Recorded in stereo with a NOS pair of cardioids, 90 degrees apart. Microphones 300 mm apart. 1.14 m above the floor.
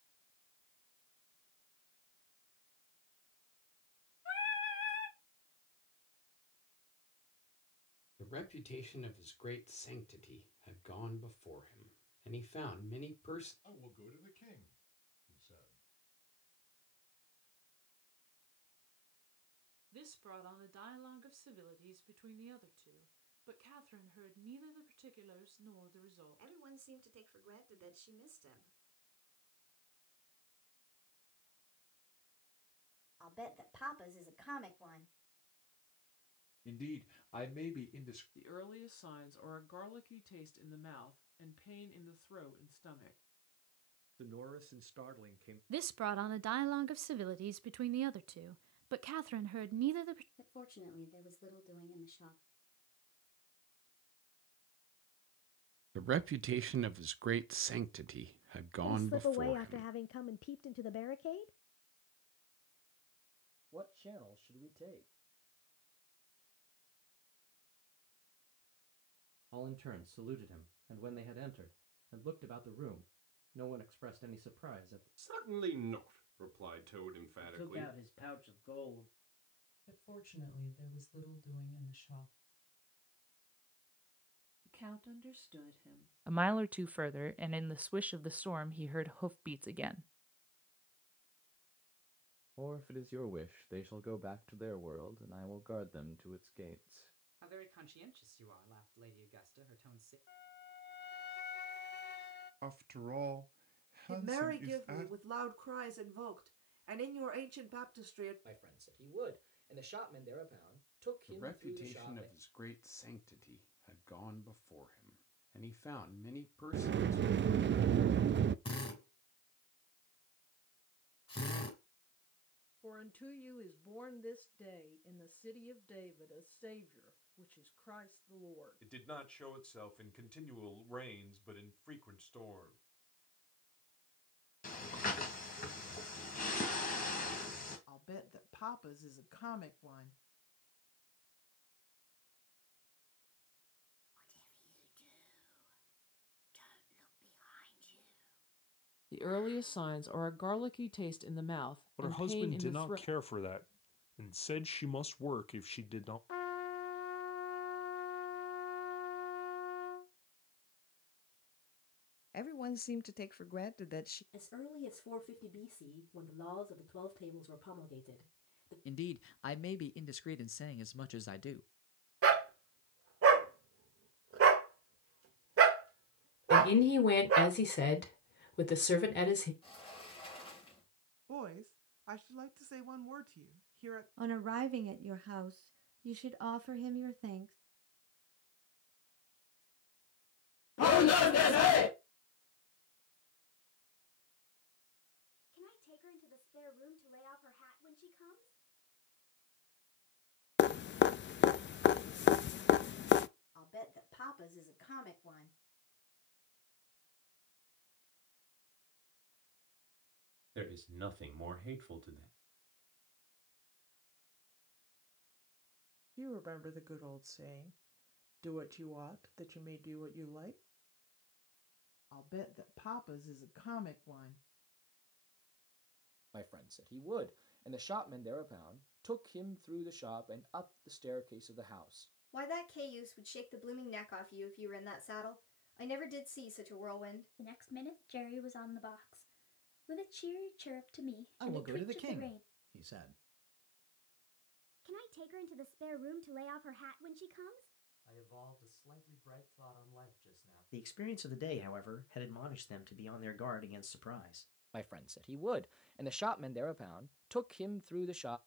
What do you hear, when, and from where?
4.2 s singing: 50° left, 3.5 m
8.2 s a man speaking: 25° left, 3.5 m
13.6 s a man speaking: 30° left, 4.5 m
19.9 s a woman speaking: 70° right, 2 m
26.4 s a woman speaking: 60° right, 3 m
33.2 s a woman speaking: straight ahead, 3 m
36.6 s a man speaking: 25° left, 2.5 m
38.4 s a woman speaking: 50° left, 2.0 m
44.2 s a man speaking: 50° right, 1.5 m
45.7 s a woman speaking: 70° right, 0.8 m
50.4 s a woman speaking: 30° left, 3.5 m
56.0 s a man speaking: 50° right, 0.8 m
58.8 s a woman speaking: 55° left, 0.5 m
63.7 s a man speaking: 10° right, 1.5 m
69.5 s a man speaking: 60° right, 1.3 m
75.2 s a man speaking: 70° right, 2 m
77.4 s a man speaking: 45° left, 2 m
79.9 s a woman speaking: 30° left, 4.5 m
84.7 s a woman speaking: 5° right, 2.5 m
86.3 s a woman speaking: 5° right, 0.6 m
92.6 s a man speaking: 5° right, 0.7 m
97.4 s a man speaking: 65° right, 2 m
100.3 s a flute: 35° left, 0.9 m
102.6 s a man speaking: 35° right, 1.7 m
104.1 s a woman speaking: 60° right, 2 m
108.5 s a man speaking: 35° right, 2.5 m
111.3 s a man speaking: 10° left, 1.8 m
116.7 s a sliding door: 40° right, 0.5 m
118.7 s a drill: 20° left, 3.5 m
122.8 s a woman speaking: 5° left, 2 m
128.8 s a man speaking: 5° left, 3 m
134.6 s breathing: 30° left, 3 m
137.9 s a woman speaking: 60° left, 1.4 m
144.2 s whispering: 5° left, 0.9 m
149.1 s a woman speaking: 15° left, 1.0 m
152.0 s a man speaking: 20° left, 0.8 m
156.3 s a trumpet: 55° left, 0.9 m
162.3 s a woman speaking: 35° left, 0.8 m
164.3 s a woman speaking: 60° left, 3 m
168.8 s a man speaking: 50° left, 0.8 m
172.2 s a dog barking: 55° right, 1.8 m
176.5 s a woman speaking: 40° left, 3 m
179.6 s a sliding door: 20° left, 2.5 m
181.3 s a woman speaking: 55° right, 1.0 m
184.2 s a woman speaking: 55° right, 1.5 m
190.8 s a shout: 60° left, 1.9 m
195.5 s a woman speaking: 55° left, 3.5 m
200.6 s dripping: 45° left, 0.5 m
203.6 s a woman speaking: 40° left, 3.5 m
210.6 s a man speaking: 45° right, 3 m
216.2 s a woman speaking: 10° right, 1.7 m
222.1 s a woman speaking: 55° left, 1.2 m
226.3 s a man speaking: 15° right, 1.4 m
232.3 s a woman speaking: 40° left, 3 m
237.4 s a woman speaking: 35° left, 2.5 m
241.4 s a man speaking: 65° right, 1.3 m
244.8 s a woman speaking: 45° right, 0.7 m
248.1 s a man speaking: 50° left, 4 m
250.7 s a man speaking: 65° left, 1.7 m
254.7 s a man speaking: straight ahead, 0.5 m